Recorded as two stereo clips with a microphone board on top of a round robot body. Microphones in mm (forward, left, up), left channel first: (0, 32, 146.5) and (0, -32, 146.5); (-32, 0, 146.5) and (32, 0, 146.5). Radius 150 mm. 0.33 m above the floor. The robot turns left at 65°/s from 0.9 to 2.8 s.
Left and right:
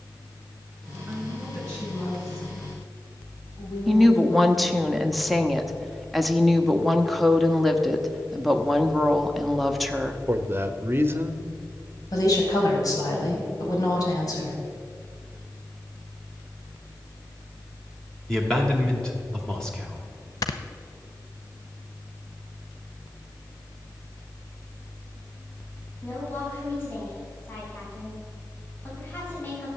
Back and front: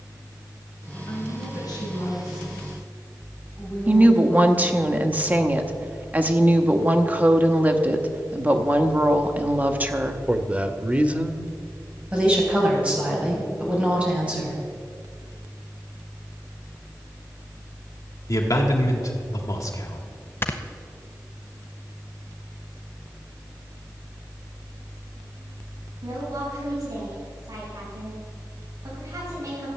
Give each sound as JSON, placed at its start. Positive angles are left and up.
{"t": 1.1, "sound": "a woman speaking", "azimuth_deg": -150, "distance_m": 5.0}
{"t": 3.9, "sound": "a woman speaking", "azimuth_deg": 0, "distance_m": 1.3}
{"t": 10.3, "sound": "a man speaking", "azimuth_deg": -60, "distance_m": 1.1}
{"t": 12.1, "sound": "a woman speaking", "azimuth_deg": 70, "distance_m": 4.0}
{"t": 18.3, "sound": "a man speaking", "azimuth_deg": 170, "distance_m": 1.9}
{"t": 20.4, "sound": "snoring", "azimuth_deg": 120, "distance_m": 0.6}
{"t": 26.0, "sound": "a woman speaking", "azimuth_deg": 30, "distance_m": 4.5}